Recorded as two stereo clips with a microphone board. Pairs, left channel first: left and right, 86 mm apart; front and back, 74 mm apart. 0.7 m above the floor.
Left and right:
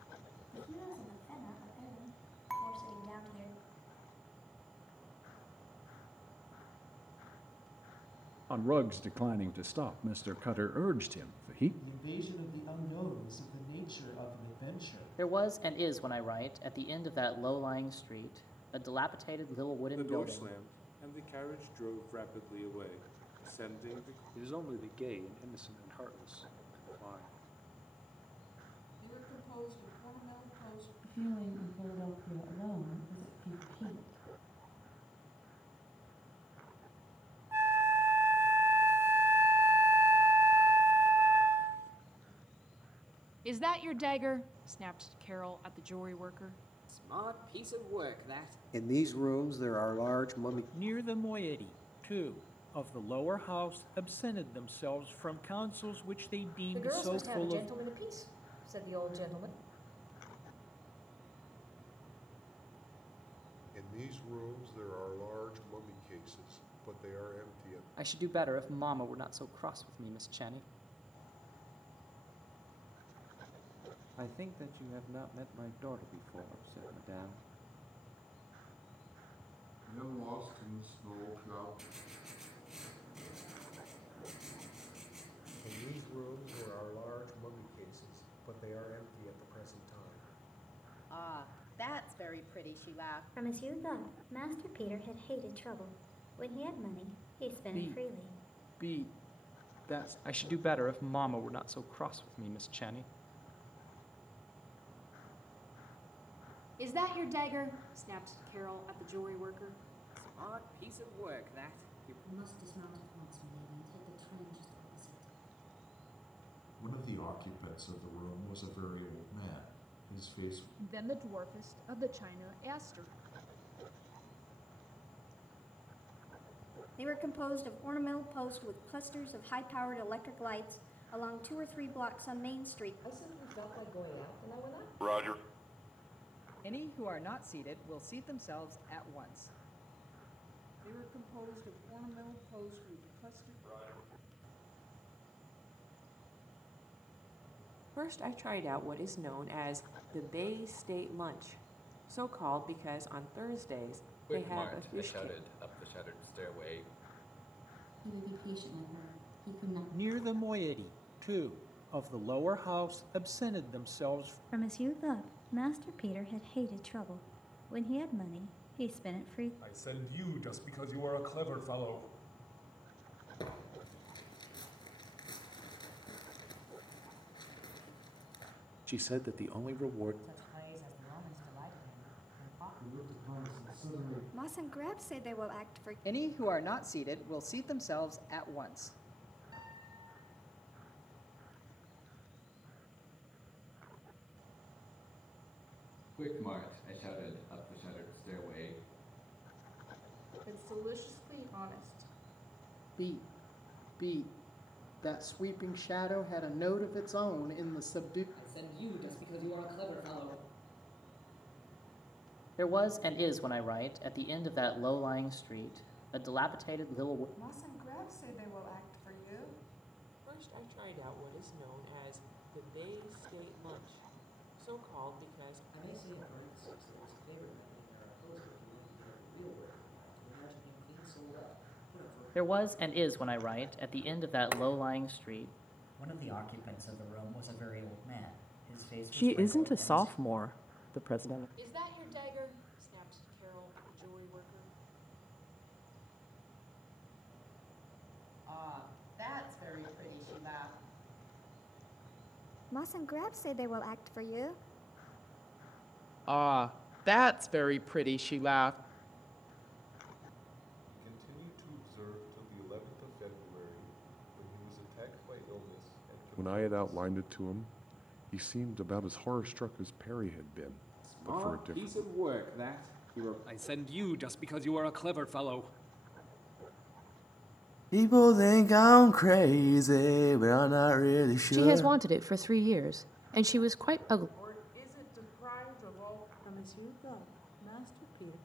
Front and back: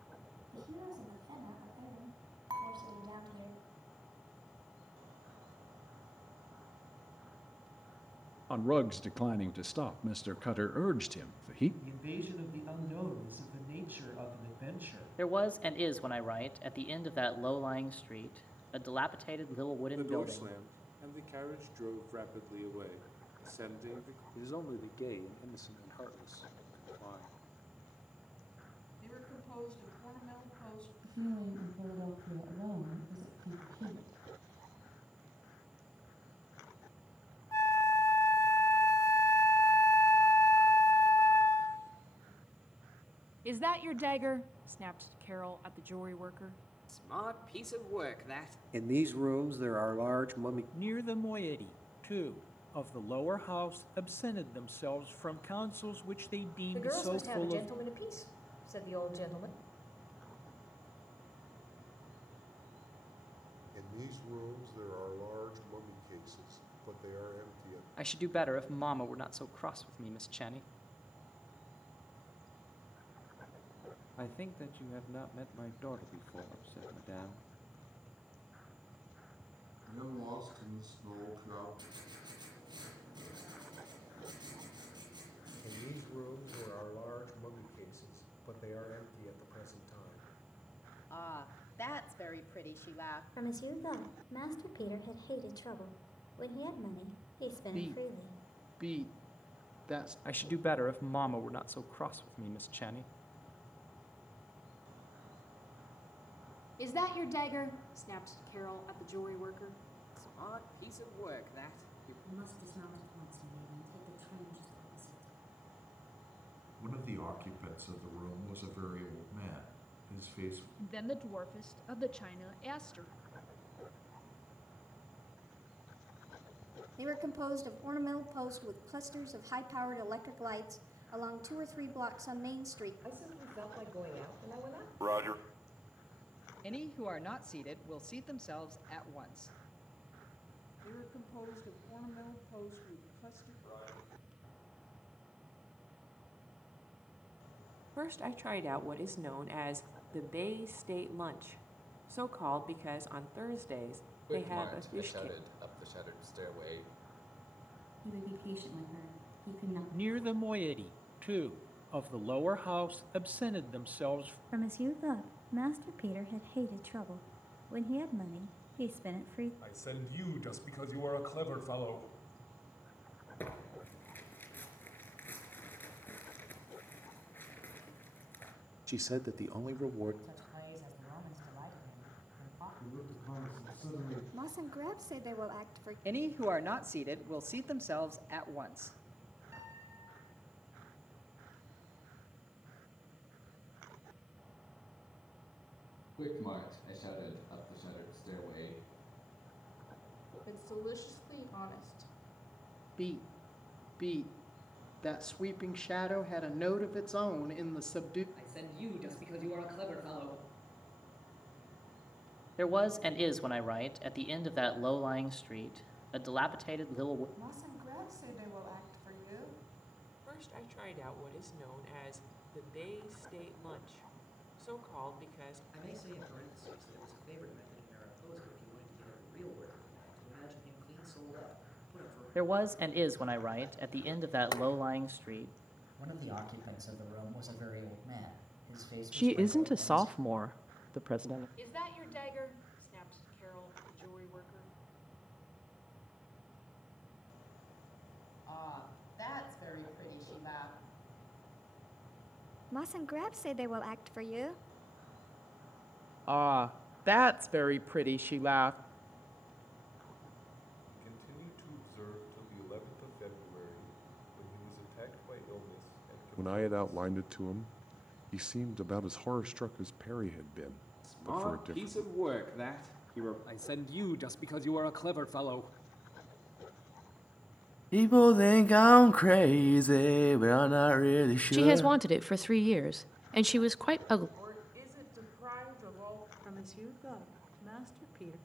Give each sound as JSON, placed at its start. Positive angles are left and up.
{"t": 0.5, "sound": "a woman speaking", "azimuth_deg": 155, "distance_m": 7.5}
{"t": 2.5, "sound": "dishes clattering", "azimuth_deg": 180, "distance_m": 3.5}
{"t": 8.5, "sound": "a man speaking", "azimuth_deg": -85, "distance_m": 0.6}
{"t": 11.8, "sound": "a man speaking", "azimuth_deg": 115, "distance_m": 4.0}
{"t": 15.2, "sound": "a man speaking", "azimuth_deg": 65, "distance_m": 1.2}
{"t": 19.9, "sound": "a man speaking", "azimuth_deg": 145, "distance_m": 1.8}
{"t": 24.4, "sound": "a man speaking", "azimuth_deg": -15, "distance_m": 1.3}
{"t": 29.0, "sound": "a woman speaking", "azimuth_deg": 75, "distance_m": 4.5}
{"t": 31.0, "sound": "a woman speaking", "azimuth_deg": 160, "distance_m": 3.5}
{"t": 37.5, "sound": "a flute", "azimuth_deg": -35, "distance_m": 1.6}
{"t": 43.5, "sound": "a woman speaking", "azimuth_deg": -160, "distance_m": 0.5}
{"t": 46.9, "sound": "a man speaking", "azimuth_deg": -85, "distance_m": 1.8}
{"t": 48.7, "sound": "a man speaking", "azimuth_deg": 125, "distance_m": 1.0}
{"t": 50.7, "sound": "a man speaking", "azimuth_deg": 35, "distance_m": 0.7}
{"t": 56.7, "sound": "a woman speaking", "azimuth_deg": -45, "distance_m": 3.0}
{"t": 63.7, "sound": "a man speaking", "azimuth_deg": -170, "distance_m": 2.5}
{"t": 68.0, "sound": "a man speaking", "azimuth_deg": -80, "distance_m": 1.0}
{"t": 74.2, "sound": "a man speaking", "azimuth_deg": -55, "distance_m": 1.1}
{"t": 79.9, "sound": "a man speaking", "azimuth_deg": -165, "distance_m": 7.5}
{"t": 81.8, "sound": "writing", "azimuth_deg": -175, "distance_m": 8.5}
{"t": 85.6, "sound": "a man speaking", "azimuth_deg": 45, "distance_m": 2.5}
{"t": 91.1, "sound": "a woman speaking", "azimuth_deg": 40, "distance_m": 1.7}
{"t": 93.4, "sound": "a woman speaking", "azimuth_deg": 20, "distance_m": 2.5}
{"t": 97.7, "sound": "a woman speaking", "azimuth_deg": 120, "distance_m": 1.1}
{"t": 100.2, "sound": "a man speaking", "azimuth_deg": 30, "distance_m": 0.9}
{"t": 106.8, "sound": "a woman speaking", "azimuth_deg": -40, "distance_m": 1.6}
{"t": 110.2, "sound": "a man speaking", "azimuth_deg": -30, "distance_m": 1.6}
{"t": 112.2, "sound": "a woman speaking", "azimuth_deg": -125, "distance_m": 7.0}
{"t": 116.8, "sound": "a man speaking", "azimuth_deg": 120, "distance_m": 5.0}
{"t": 120.8, "sound": "a woman speaking", "azimuth_deg": -75, "distance_m": 1.0}
{"t": 127.0, "sound": "a woman speaking", "azimuth_deg": 155, "distance_m": 1.9}
{"t": 133.0, "sound": "a woman speaking", "azimuth_deg": 120, "distance_m": 3.0}
{"t": 135.0, "sound": "a man speaking", "azimuth_deg": -170, "distance_m": 1.1}
{"t": 136.6, "sound": "a woman speaking", "azimuth_deg": 65, "distance_m": 1.2}
{"t": 140.8, "sound": "a woman speaking", "azimuth_deg": -40, "distance_m": 1.5}
{"t": 143.6, "sound": "a man speaking", "azimuth_deg": -10, "distance_m": 4.0}
{"t": 148.0, "sound": "a woman speaking", "azimuth_deg": -135, "distance_m": 1.3}
{"t": 154.3, "sound": "a man speaking", "azimuth_deg": 160, "distance_m": 2.5}
{"t": 158.0, "sound": "a woman speaking", "azimuth_deg": -120, "distance_m": 4.5}
{"t": 159.9, "sound": "a man speaking", "azimuth_deg": -120, "distance_m": 0.9}
{"t": 164.5, "sound": "a woman speaking", "azimuth_deg": 165, "distance_m": 1.2}
{"t": 169.6, "sound": "a man speaking", "azimuth_deg": 40, "distance_m": 3.5}
{"t": 173.4, "sound": "tearing paper", "azimuth_deg": 60, "distance_m": 4.0}
{"t": 178.9, "sound": "a man speaking", "azimuth_deg": -150, "distance_m": 1.1}
{"t": 180.2, "sound": "a man speaking", "azimuth_deg": -145, "distance_m": 4.5}
{"t": 182.8, "sound": "a man speaking", "azimuth_deg": -70, "distance_m": 4.5}
{"t": 184.3, "sound": "a woman speaking", "azimuth_deg": 180, "distance_m": 1.4}
{"t": 186.1, "sound": "a woman speaking", "azimuth_deg": 130, "distance_m": 1.1}
{"t": 189.5, "sound": "a piano", "azimuth_deg": -130, "distance_m": 6.0}
{"t": 196.2, "sound": "a man speaking", "azimuth_deg": 20, "distance_m": 4.5}
{"t": 200.5, "sound": "a woman speaking", "azimuth_deg": -35, "distance_m": 2.5}
{"t": 203.0, "sound": "a woman speaking", "azimuth_deg": 75, "distance_m": 1.3}
{"t": 208.3, "sound": "a man speaking", "azimuth_deg": 100, "distance_m": 10.0}
{"t": 212.6, "sound": "a man speaking", "azimuth_deg": 80, "distance_m": 1.5}
{"t": 217.4, "sound": "a woman speaking", "azimuth_deg": 140, "distance_m": 5.0}
{"t": 220.3, "sound": "a woman speaking", "azimuth_deg": -90, "distance_m": 2.5}
{"t": 225.7, "sound": "a man speaking", "azimuth_deg": 85, "distance_m": 7.5}
{"t": 232.3, "sound": "a man speaking", "azimuth_deg": 150, "distance_m": 0.9}
{"t": 234.5, "sound": "boiling", "azimuth_deg": -20, "distance_m": 1.5}
{"t": 236.0, "sound": "a man speaking", "azimuth_deg": 150, "distance_m": 4.5}
{"t": 239.1, "sound": "a woman speaking", "azimuth_deg": 120, "distance_m": 0.5}
{"t": 241.6, "sound": "a woman speaking", "azimuth_deg": -70, "distance_m": 3.0}
{"t": 248.5, "sound": "a woman speaking", "azimuth_deg": -35, "distance_m": 6.0}
{"t": 252.7, "sound": "a woman speaking", "azimuth_deg": 100, "distance_m": 0.6}
{"t": 256.3, "sound": "a woman speaking", "azimuth_deg": 180, "distance_m": 0.6}
{"t": 260.9, "sound": "a man speaking", "azimuth_deg": -50, "distance_m": 4.0}
{"t": 266.4, "sound": "a man speaking", "azimuth_deg": -130, "distance_m": 0.5}
{"t": 271.0, "sound": "a man speaking", "azimuth_deg": -90, "distance_m": 1.5}
{"t": 273.5, "sound": "a man speaking", "azimuth_deg": 5, "distance_m": 1.0}
{"t": 277.9, "sound": "singing", "azimuth_deg": 60, "distance_m": 0.6}
{"t": 281.5, "sound": "a woman speaking", "azimuth_deg": -95, "distance_m": 0.6}
{"t": 284.4, "sound": "a woman speaking", "azimuth_deg": 135, "distance_m": 3.5}
{"t": 286.4, "sound": "a woman speaking", "azimuth_deg": 95, "distance_m": 2.0}